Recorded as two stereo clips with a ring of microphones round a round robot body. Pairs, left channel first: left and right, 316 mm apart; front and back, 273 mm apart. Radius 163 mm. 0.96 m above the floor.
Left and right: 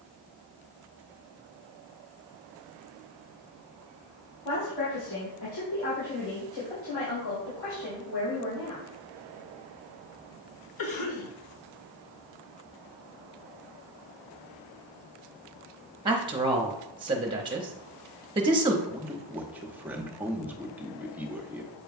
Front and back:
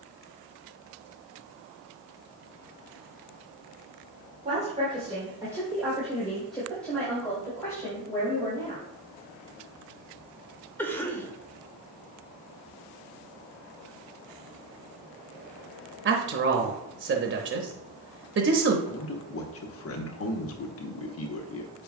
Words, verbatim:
Whilst breakfasting, I took the opportunity to put to my uncle the question where we were now. After all, said the Duchess, it is so... I wonder what your friend Holmes would do if he were here.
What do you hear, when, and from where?
4.5 s a woman speaking: 120° left, 3 m; by 8.8 s 70° left, 5.5 m
10.8 s a cough: 80° left, 2 m
16.1 s a man speaking: 160° right, 0.8 m
18.9 s a man speaking: 5° right, 1.0 m